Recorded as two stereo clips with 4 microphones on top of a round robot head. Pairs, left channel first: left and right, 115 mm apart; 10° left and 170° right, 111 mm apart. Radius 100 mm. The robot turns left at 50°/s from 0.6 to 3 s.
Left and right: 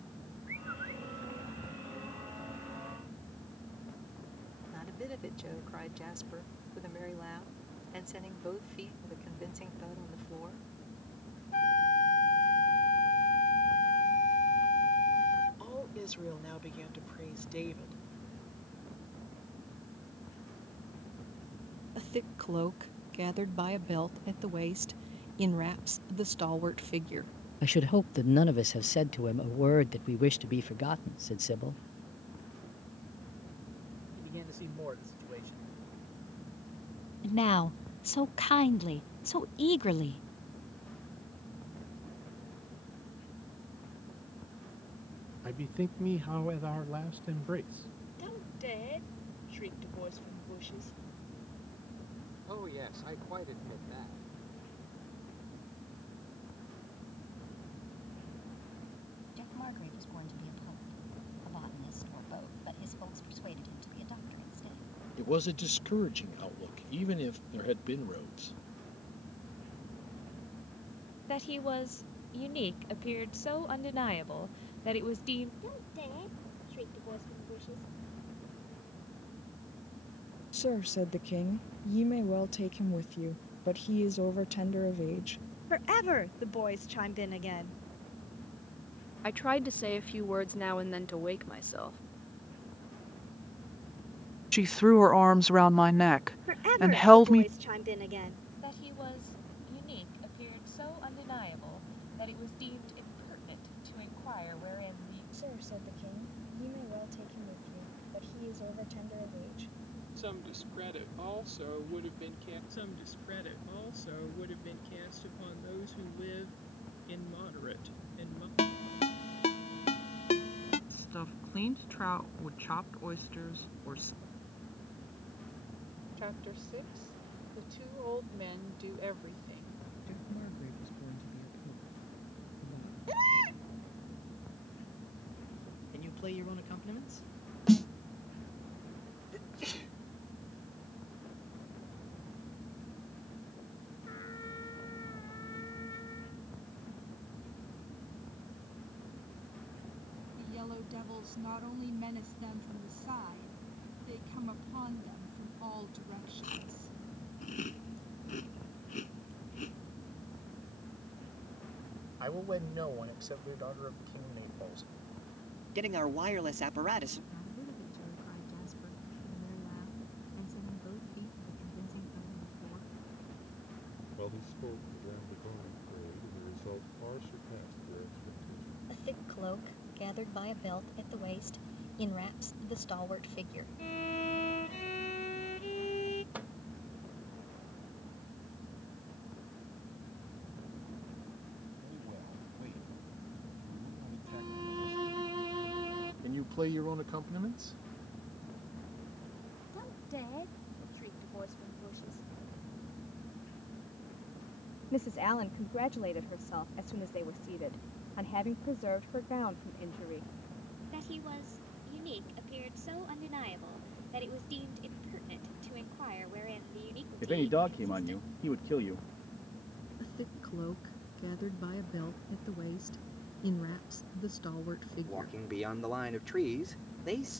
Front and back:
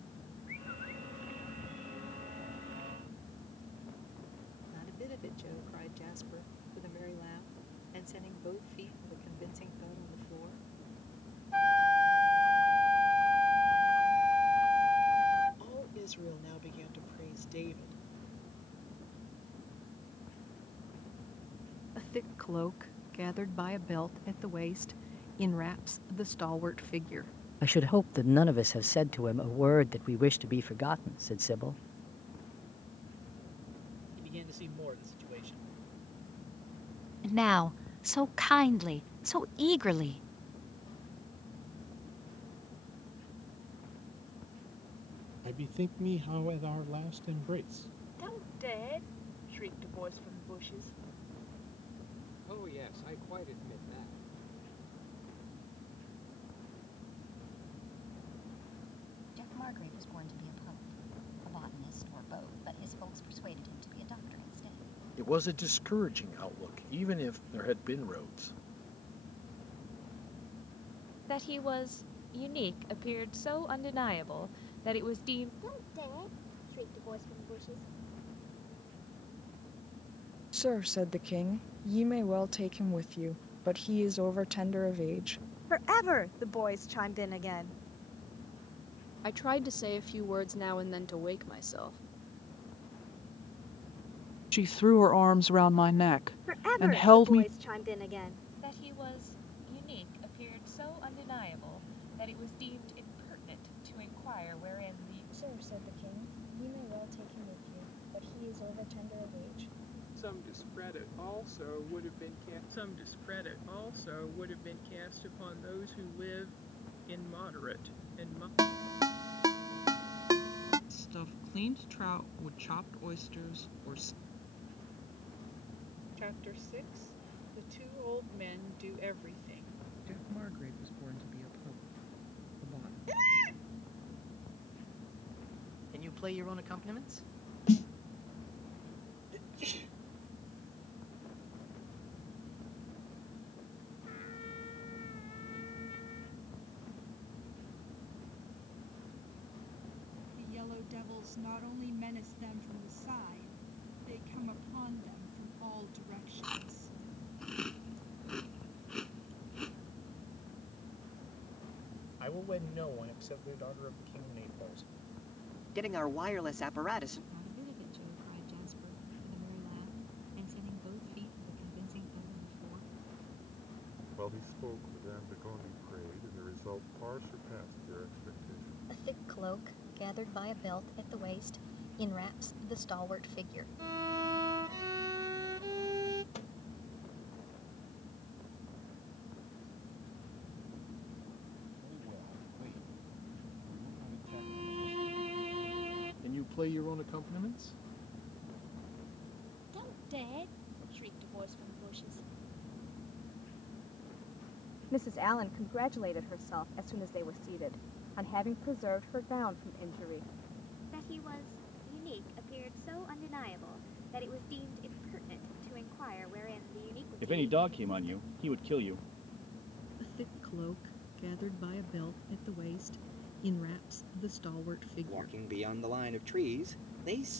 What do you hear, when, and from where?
0.5 s a bird: 20° right; by 1.0 s 40° right
4.7 s a woman speaking: 5° right
11.5 s a flute: 110° left
15.6 s a woman speaking: 10° left
21.9 s a woman speaking: 65° right
27.6 s a man speaking: 85° left
34.2 s a man speaking: 160° right
37.2 s a woman speaking: 105° left
45.4 s a man speaking: 165° right
48.2 s a woman speaking: 85° left
52.5 s a man speaking: 35° right
59.4 s a woman speaking: 55° left
65.2 s a man speaking: 80° left
71.3 s a woman speaking: 60° left
75.6 s a woman speaking: 70° left
80.5 s a woman speaking: 105° left
85.7 s a woman speaking: 75° left
89.2 s a woman speaking: 20° left
94.5 s a woman speaking: 5° left
96.5 s a woman speaking: 80° right
98.6 s a woman speaking: 45° left
105.3 s a woman speaking: 125° right
110.2 s a woman speaking: 60° right
112.7 s a woman speaking: 85° left
118.6 s a ringtone: 130° left
120.9 s a woman speaking: 20° left
126.2 s a woman speaking: 145° right
130.1 s a woman speaking: 115° left
133.1 s a baby crying: 140° right
135.9 s a man speaking: 110° left
137.7 s a snare drum: 5° left
139.3 s a sneeze: straight behind
144.1 s a trumpet: 35° left
150.4 s a woman speaking: 140° right
156.4 s chewing: 95° left
162.2 s a man speaking: 40° right
165.8 s a man speaking: 75° right
167.3 s a woman speaking: 160° left
174.2 s a man speaking: 125° left
178.9 s a woman speaking: 55° left
183.8 s a violin: 140° left
186.3 s a microwave: 15° right
191.8 s a man speaking: 130° right
194.3 s a violin: 145° right
196.2 s a man speaking: 40° right
199.7 s a woman speaking: 160° left
204.9 s a woman speaking: 60° left
210.9 s a woman speaking: 65° right
217.2 s a man speaking: 160° left
220.0 s a woman speaking: 40° left
225.1 s a man speaking: straight behind